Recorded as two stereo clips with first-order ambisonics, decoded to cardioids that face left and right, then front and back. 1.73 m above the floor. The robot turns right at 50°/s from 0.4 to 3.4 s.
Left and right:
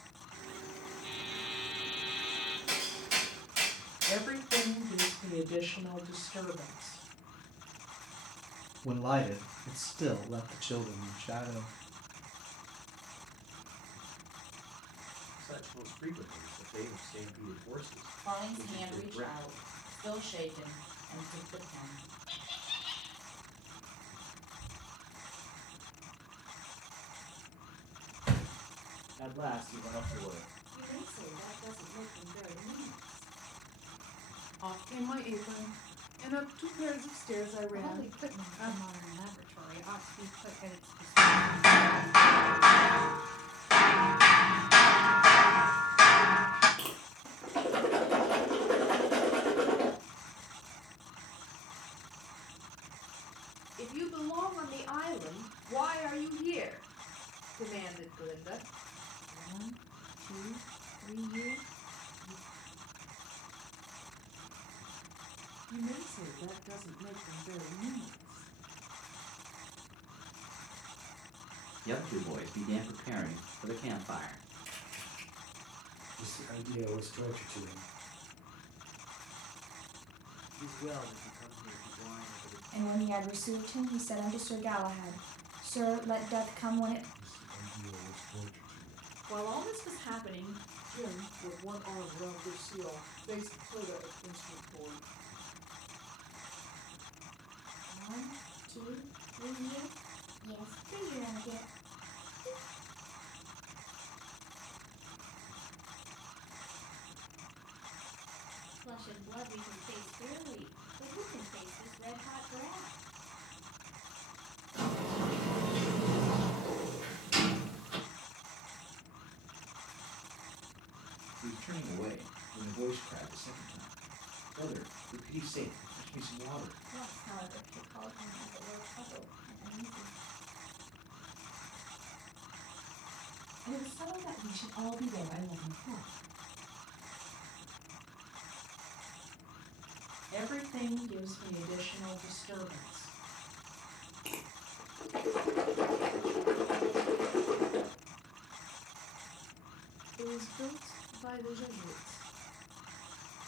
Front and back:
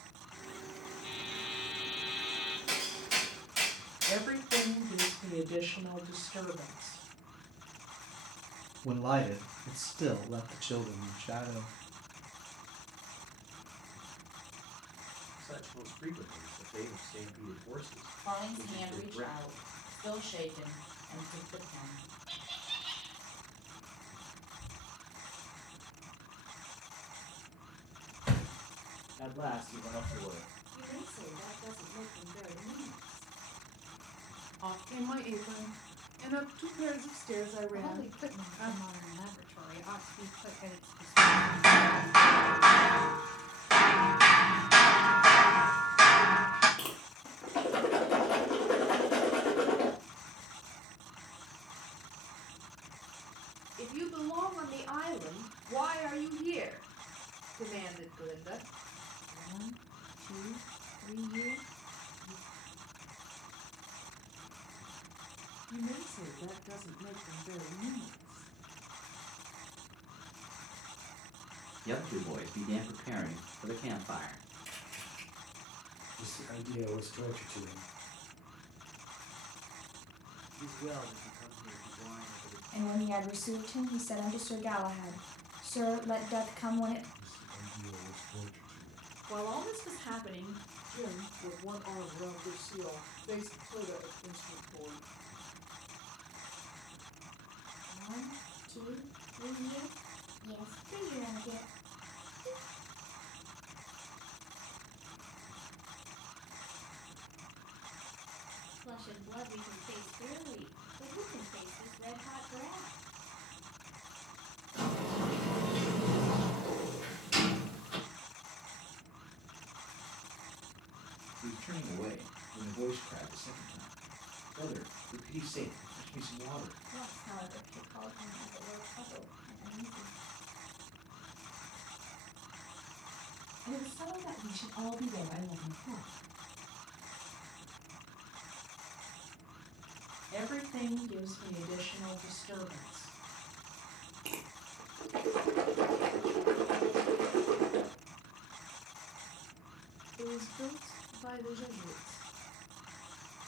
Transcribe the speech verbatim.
Everything gives me additional disturbance. When lighted, it still left the children in shadow. Such most frequently the fate of stampeded horses. Colleen's hand reached out, still shaken, and took the pen. At last, he went up to work. You may say that doesn't make them very nice. Off came my apron, and up two pairs of stairs I ran. All the equipment in a modern laboratory ought to be put at its disposal. If you belong on the island, why are you here? Demanded Glinda. One, two, three years. You may say that doesn't make them very numerous. The other two boys began preparing for the campfire. This idea was torture to him. He's well as he comes here to join with the... And when he had received him, he said unto Sir Galahad, Sir, let death come when it... This idea was torture to him. While all this was happening, Jim, with one arm around Lucille, faced Clodagh at the instrument board. One, two, three years? Yes, three years and a bit. Flesh and blood we can face clearly, but who can face this red hot grass? He was turning away when the voice cried the second time. Brother, for pity's sake, fetch me some water. Yes, however, she called him as it were puzzled and uneasy. And it was settled that we should all be there by eleven o'clock. Everything gives me additional disturbance. It was built by the Jesuits.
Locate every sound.
1.0 s a buzzer: 100° right, 1.6 m; by 2.6 s 25° right, 1.6 m
2.7 s hammering: 140° right, 1.8 m; by 5.1 s 105° right, 1.8 m
4.1 s a woman speaking: 170° right, 1.5 m
8.8 s a man speaking: 155° right, 0.6 m
15.4 s a man speaking: 95° right, 1.6 m
18.2 s a woman speaking: 40° right, 1.6 m
22.3 s laughter: 110° left, 0.5 m
24.6 s a thud: 100° right, 1.6 m
29.2 s a man speaking: 80° right, 1.1 m
30.7 s a woman speaking: 110° right, 2 m
34.6 s a woman speaking: 140° left, 0.8 m
37.7 s a woman speaking: 45° right, 1.0 m
41.2 s hammering: 130° left, 1.1 m
46.8 s a whoosh: 20° right, 1.1 m
53.8 s a woman speaking: 125° left, 0.7 m
59.3 s a woman speaking: 10° left, 0.5 m
61.3 s a microwave: 10° right, 1.0 m
65.7 s a woman speaking: 75° right, 1.1 m
71.8 s a man speaking: 115° right, 1.4 m
74.7 s a camera shutter: 110° right, 2.5 m
76.2 s a man speaking: 55° right, 1.2 m
80.6 s a man speaking: 125° left, 0.7 m
82.7 s a woman speaking: 75° right, 1.1 m
87.2 s a man speaking: 110° right, 2.5 m
89.3 s a woman speaking: 110° right, 1.0 m
90.9 s a woman speaking: 35° right, 1.1 m
97.9 s a woman speaking: 105° right, 2.5 m
102.5 s a cowbell: 170° left, 0.9 m
108.8 s a woman speaking: 115° right, 1.8 m
114.7 s a sliding door: 110° right, 2.5 m
121.4 s a man speaking: 100° right, 1.5 m
126.9 s a woman speaking: 40° right, 1.8 m
133.7 s a woman speaking: 110° right, 2.5 m
140.3 s a woman speaking: 110° right, 2.0 m
144.2 s a whoosh: 170° left, 0.6 m
150.2 s a woman speaking: 75° left, 0.8 m